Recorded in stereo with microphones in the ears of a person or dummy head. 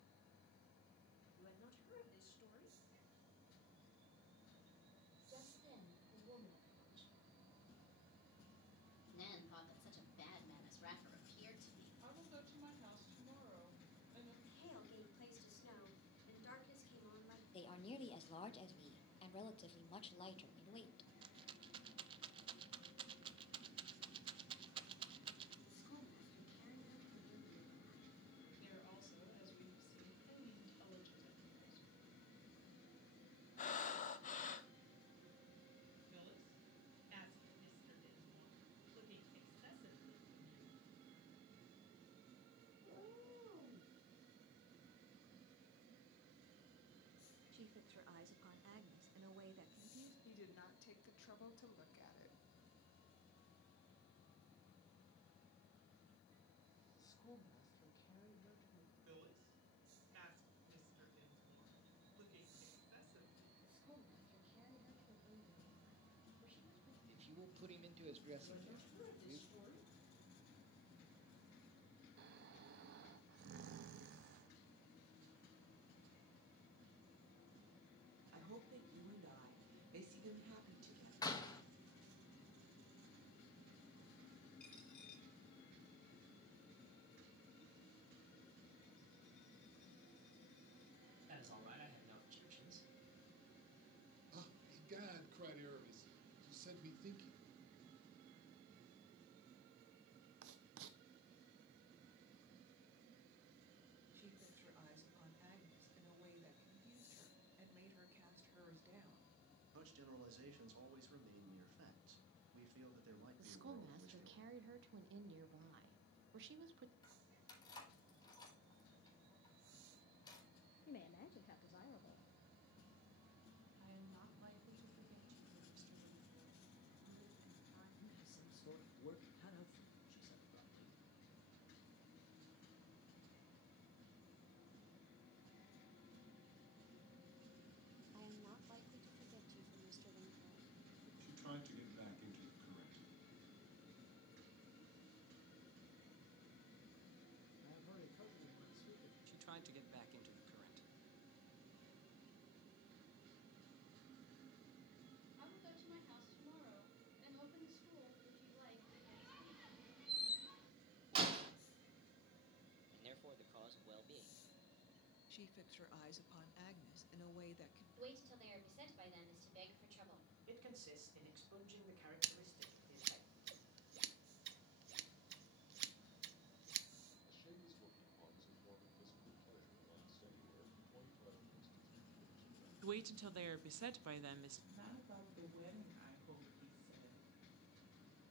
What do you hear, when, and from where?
1.4 s a woman speaking: 50° left (ahead or behind), 2 m
5.3 s a woman speaking: 30° right (ahead or behind), 5.5 m
9.1 s a woman speaking: 75° left (ahead or behind), 3 m
12.0 s a woman speaking: 30° right (ahead or behind), 5 m
14.4 s a woman speaking: 80° left, 3 m
17.5 s a woman speaking: 30° left (ahead or behind), 1.3 m
21.2 s a rattle: 30° right (ahead or behind), 0.7 m
25.6 s a woman speaking: 60° left (ahead or behind), 5 m
28.6 s a woman speaking: 45° left (ahead or behind), 4 m
33.6 s breathing: 40° left (ahead or behind), 0.6 m
36.1 s a woman speaking: 50° right (ahead or behind), 5 m
42.8 s a cat meowing: 60° right (ahead or behind), 3 m
47.5 s a woman speaking: 60° right (ahead or behind), 0.7 m
50.2 s a woman speaking: 70° left (ahead or behind), 1.5 m
56.9 s a woman speaking: 15° left (ahead or behind), 2 m
59.0 s a woman speaking: 80° right, 3.5 m
63.6 s a woman speaking: 5° right (ahead or behind), 4 m
67.1 s a man speaking: 35° right (ahead or behind), 1.0 m
68.4 s a woman speaking: 30° left (ahead or behind), 3 m
72.2 s snoring: 50° right (ahead or behind), 0.5 m
78.3 s a woman speaking: 85° right, 2.5 m
81.2 s a door slam: 20° left (ahead or behind), 1.2 m
84.6 s a dropped coin: 50° left (ahead or behind), 5 m
91.3 s a man speaking: 45° right (ahead or behind), 5.5 m
94.3 s a man speaking: 50° right (ahead or behind), 2 m
100.4 s writing: 75° right (ahead or behind), 0.8 m
104.1 s a woman speaking: 10° right (ahead or behind), 2.5 m
109.7 s a man speaking: 80° right, 1.8 m
113.4 s a woman speaking: 70° right (ahead or behind), 0.8 m
117.0 s keys jangling: 20° left (ahead or behind), 4 m
120.9 s a woman speaking: 50° left (ahead or behind), 0.5 m
123.8 s a woman speaking: 75° right (ahead or behind), 2.5 m
128.0 s a man speaking: 75° left (ahead or behind), 0.9 m
138.1 s a woman speaking: 20° right (ahead or behind), 1.3 m
141.2 s a man speaking: 85° right, 3.5 m
147.6 s a man speaking: 80° left, 1.0 m
149.3 s a man speaking: 85° right, 0.7 m
155.4 s a woman speaking: 5° right (ahead or behind), 4.5 m
158.8 s a squeak: centre (ahead or behind), 1.5 m
161.1 s a door slam: 30° right (ahead or behind), 2.5 m
162.9 s a man speaking: 40° right (ahead or behind), 0.9 m
165.3 s a woman speaking: 55° left (ahead or behind), 0.5 m
168.0 s a woman speaking: 40° right (ahead or behind), 5.5 m
170.5 s a man speaking: 75° right (ahead or behind), 2.5 m
172.2 s scissors: 60° right (ahead or behind), 0.7 m
177.3 s a man speaking: 20° left (ahead or behind), 2 m
182.8 s a woman speaking: 80° right, 0.6 m
184.7 s a woman speaking: 60° right (ahead or behind), 2 m